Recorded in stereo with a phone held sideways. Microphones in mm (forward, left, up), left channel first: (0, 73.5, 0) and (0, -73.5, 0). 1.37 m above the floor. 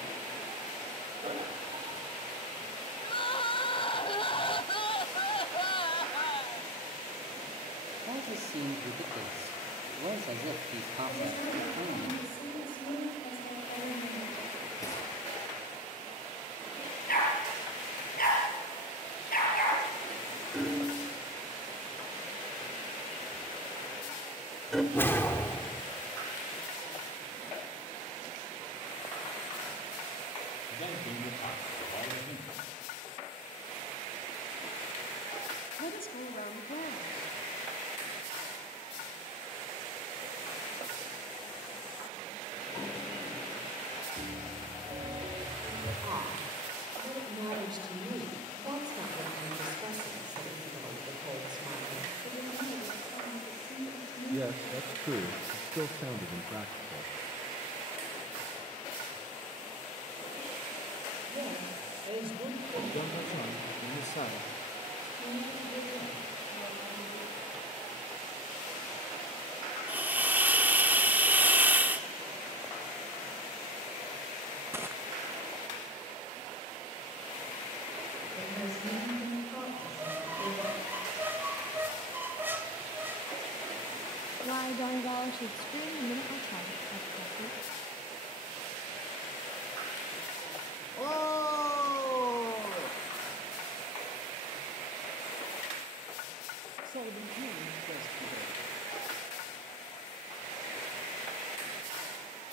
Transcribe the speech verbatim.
Why does it seem ridiculous? Words as if he's half-dead. Let us go around the ground. Ah, what matters to me? That's not what I'm discussing, said the people with the cold smile. Yes, that's true. It still sounded impractical. Yeah, it's good for younger son in the sun. Why Don Gal should scream the minute I try it, that's perfect. Oh! Sullivan King, best today.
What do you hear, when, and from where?
1.2 s laughter: 45° right (ahead or behind), 7.5 m
3.0 s crying: 35° left (ahead or behind), 0.7 m
8.1 s a man speaking: 45° right (ahead or behind), 2.5 m
11.1 s a woman speaking: 75° left (ahead or behind), 6 m
14.8 s crushing: 25° left (ahead or behind), 9 m
17.1 s a dog barking: 80° left, 7.5 m
20.5 s hammering: centre (ahead or behind), 3 m
24.9 s a whoosh: 15° left (ahead or behind), 1.8 m
30.7 s a man speaking: 50° left (ahead or behind), 4.5 m
35.8 s a woman speaking: 80° left, 3 m
44.2 s a piano: 40° right (ahead or behind), 3.5 m
46.0 s a woman speaking: 30° right (ahead or behind), 5.5 m
52.2 s a woman speaking: 55° left (ahead or behind), 3.5 m
54.3 s a man speaking: 10° right (ahead or behind), 1.3 m
61.3 s a man speaking: 40° right (ahead or behind), 4 m
62.9 s a man speaking: 55° left (ahead or behind), 2 m
65.2 s a woman speaking: 25° left (ahead or behind), 8.5 m
69.9 s a hiss: 10° right (ahead or behind), 1.0 m
74.7 s crushing: 15° right (ahead or behind), 0.6 m
78.3 s a woman speaking: centre (ahead or behind), 6 m
79.7 s a squeak: 15° right (ahead or behind), 2.5 m
84.4 s a woman speaking: 30° left (ahead or behind), 1.4 m
91.0 s a shout: 20° left (ahead or behind), 2 m
96.8 s a man speaking: 65° right (ahead or behind), 3 m